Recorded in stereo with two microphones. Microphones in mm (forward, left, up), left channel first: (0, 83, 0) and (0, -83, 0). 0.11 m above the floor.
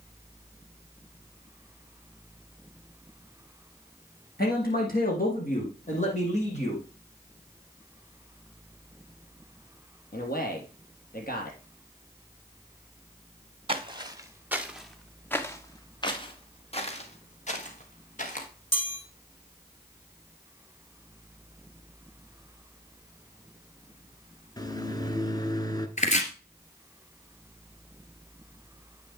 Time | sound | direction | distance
4.4 | a man speaking | 70° left (ahead or behind) | 4.5 m
10.1 | a man speaking | 65° left (ahead or behind) | 3 m
13.7 | footsteps | 35° right (ahead or behind) | 1.5 m
18.7 | a chime | 35° left (ahead or behind) | 6.5 m
24.6 | a microwave | 25° left (ahead or behind) | 0.9 m
26.0 | chopping | 45° left (ahead or behind) | 2 m